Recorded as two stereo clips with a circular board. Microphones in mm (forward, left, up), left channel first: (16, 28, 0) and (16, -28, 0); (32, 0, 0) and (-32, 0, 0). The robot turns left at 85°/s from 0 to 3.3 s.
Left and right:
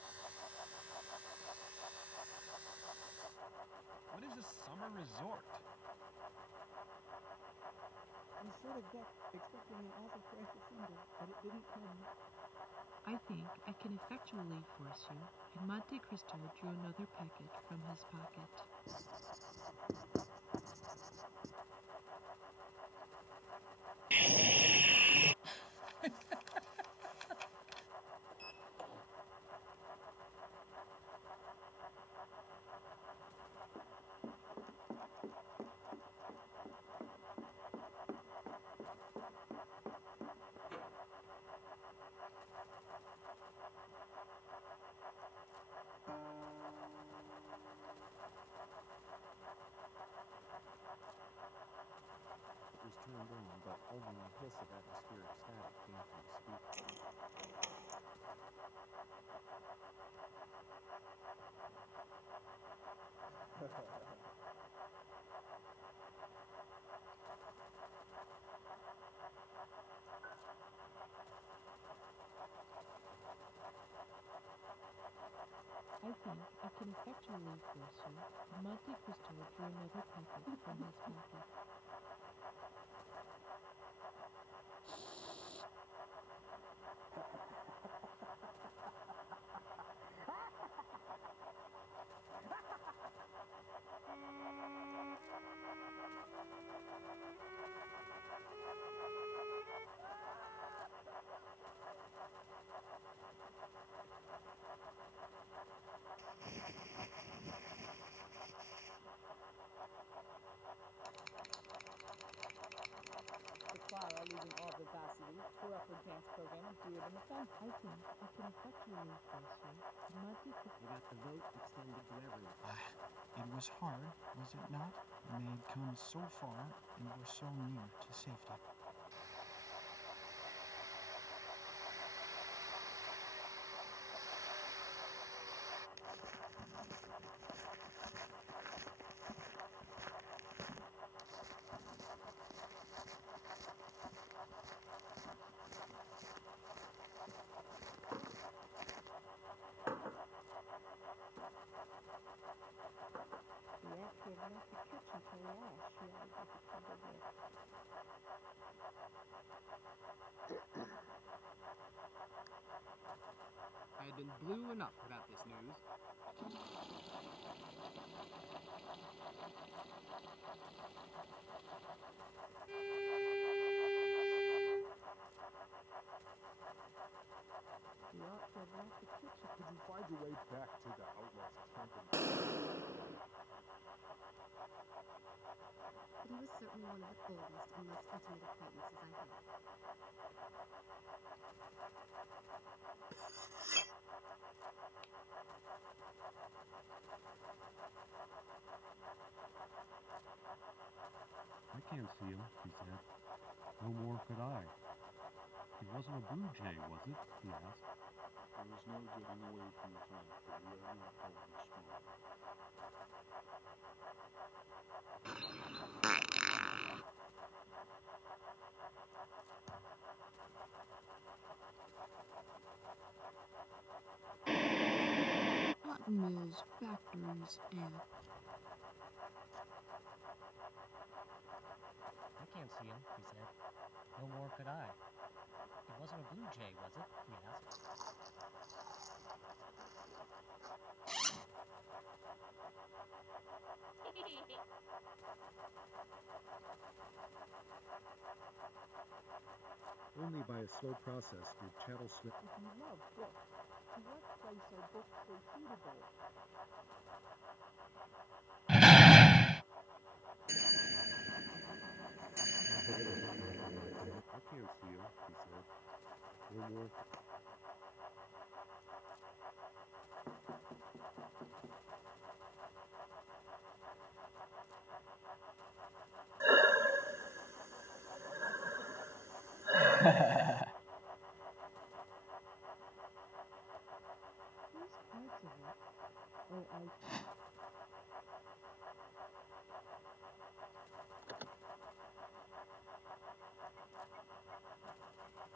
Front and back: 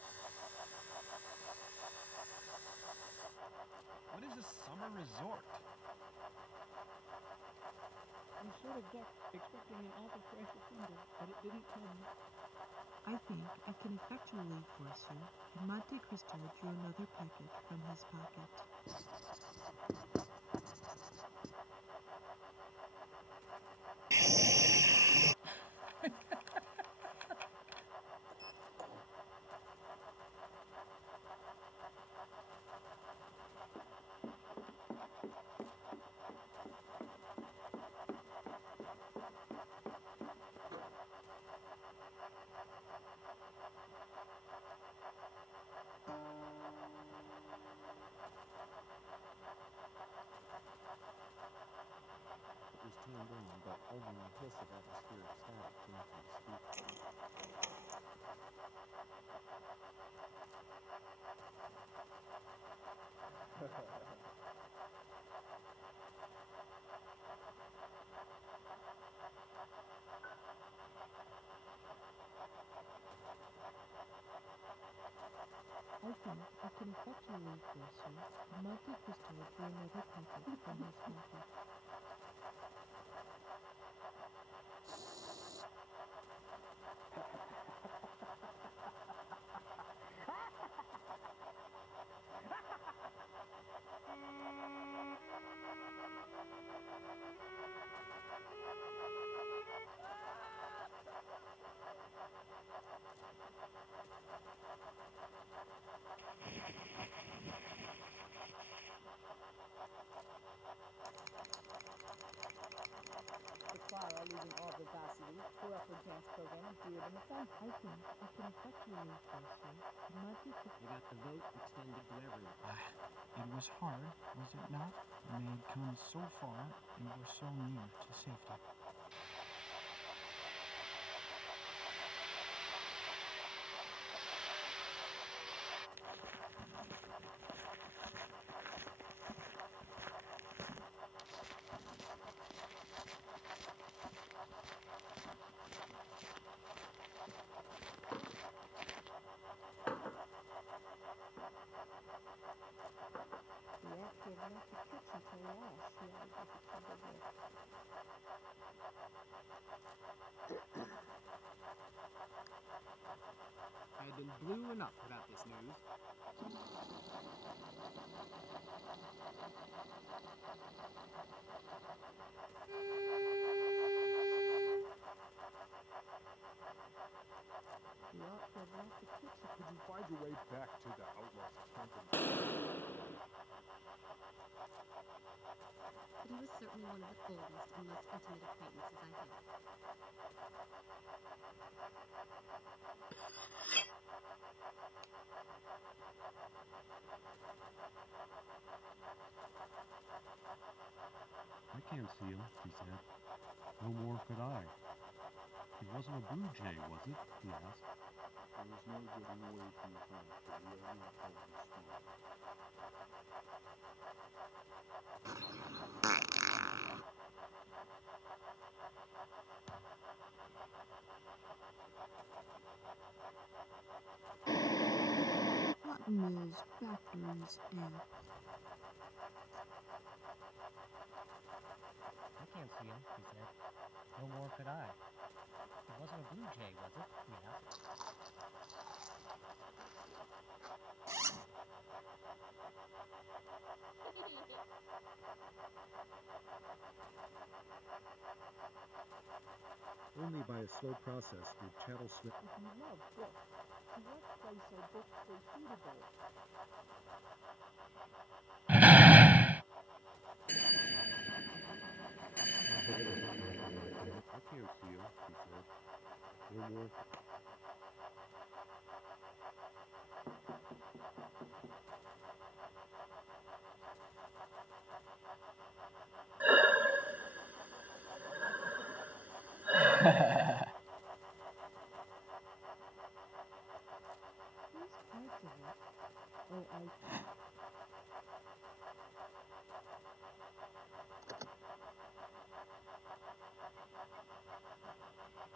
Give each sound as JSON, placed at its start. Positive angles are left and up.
{"t": 4.1, "sound": "a man speaking", "azimuth_deg": -130}
{"t": 8.4, "sound": "a man speaking", "azimuth_deg": -110}
{"t": 13.0, "sound": "a woman speaking", "azimuth_deg": -155}
{"t": 18.9, "sound": "writing", "azimuth_deg": -105}
{"t": 24.1, "sound": "a scream", "azimuth_deg": -145}
{"t": 25.4, "sound": "a giggle", "azimuth_deg": 170}
{"t": 28.3, "sound": "a sliding door", "azimuth_deg": 160}
{"t": 33.8, "sound": "running footsteps", "azimuth_deg": -65}
{"t": 40.7, "sound": "a microwave", "azimuth_deg": -175}
{"t": 46.1, "sound": "a guitar", "azimuth_deg": -45}
{"t": 52.7, "sound": "a man speaking", "azimuth_deg": -175}
{"t": 56.7, "sound": "keys jangling", "azimuth_deg": -130}
{"t": 63.2, "sound": "laughter", "azimuth_deg": -110}
{"t": 70.2, "sound": "a piano", "azimuth_deg": -55}
{"t": 76.0, "sound": "a woman speaking", "azimuth_deg": -165}
{"t": 80.5, "sound": "laughter", "azimuth_deg": -150}
{"t": 84.8, "sound": "a hiss", "azimuth_deg": 155}
{"t": 87.1, "sound": "laughter", "azimuth_deg": -70}
{"t": 94.1, "sound": "a violin", "azimuth_deg": -55}
{"t": 100.0, "sound": "crying", "azimuth_deg": -70}
{"t": 106.2, "sound": "crumpling", "azimuth_deg": -120}
{"t": 111.0, "sound": "a finger snap", "azimuth_deg": 170}
{"t": 113.7, "sound": "a woman speaking", "azimuth_deg": -140}
{"t": 117.6, "sound": "a woman speaking", "azimuth_deg": -50}
{"t": 120.8, "sound": "a man speaking", "azimuth_deg": -70}
{"t": 122.6, "sound": "a man speaking", "azimuth_deg": 145}
{"t": 129.1, "sound": "hammering", "azimuth_deg": -100}
{"t": 136.0, "sound": "footsteps", "azimuth_deg": -120}
{"t": 141.2, "sound": "footsteps", "azimuth_deg": -95}
{"t": 148.1, "sound": "a clink", "azimuth_deg": -70}
{"t": 153.8, "sound": "a woman speaking", "azimuth_deg": -45}
{"t": 160.5, "sound": "throat clearing", "azimuth_deg": 50}
{"t": 164.0, "sound": "a man speaking", "azimuth_deg": -35}
{"t": 166.3, "sound": "a toilet flushing", "azimuth_deg": -175}
{"t": 172.7, "sound": "a violin", "azimuth_deg": -170}
{"t": 178.1, "sound": "a woman speaking", "azimuth_deg": -150}
{"t": 179.6, "sound": "a man speaking", "azimuth_deg": -90}
{"t": 182.1, "sound": "an explosion", "azimuth_deg": -55}
{"t": 186.2, "sound": "a woman speaking", "azimuth_deg": -85}
{"t": 193.1, "sound": "cutlery clinking", "azimuth_deg": -65}
{"t": 195.0, "sound": "a finger snap", "azimuth_deg": 150}
{"t": 201.7, "sound": "a man speaking", "azimuth_deg": -60}
{"t": 208.6, "sound": "a man speaking", "azimuth_deg": -175}
{"t": 215.2, "sound": "a bird", "azimuth_deg": -160}
{"t": 219.7, "sound": "a thud", "azimuth_deg": -75}
{"t": 224.5, "sound": "boiling", "azimuth_deg": -10}
{"t": 225.8, "sound": "a woman speaking", "azimuth_deg": -20}
{"t": 228.1, "sound": "keys jangling", "azimuth_deg": 175}
{"t": 232.4, "sound": "a man speaking", "azimuth_deg": 160}
{"t": 237.7, "sound": "chewing", "azimuth_deg": -105}
{"t": 241.1, "sound": "a zipper", "azimuth_deg": 165}
{"t": 244.0, "sound": "a giggle", "azimuth_deg": -155}
{"t": 250.2, "sound": "a man speaking", "azimuth_deg": 130}
{"t": 252.4, "sound": "a woman speaking", "azimuth_deg": -165}
{"t": 258.7, "sound": "a door slam", "azimuth_deg": -160}
{"t": 260.5, "sound": "a bell", "azimuth_deg": -60}
{"t": 264.3, "sound": "a man speaking", "azimuth_deg": 55}
{"t": 267.1, "sound": "a pop", "azimuth_deg": -125}
{"t": 270.3, "sound": "knocking", "azimuth_deg": -160}
{"t": 276.4, "sound": "breathing", "azimuth_deg": -115}
{"t": 279.7, "sound": "laughter", "azimuth_deg": 125}
{"t": 284.7, "sound": "a woman speaking", "azimuth_deg": -85}
{"t": 287.0, "sound": "a whoosh", "azimuth_deg": 150}
{"t": 291.2, "sound": "an alarm", "azimuth_deg": -145}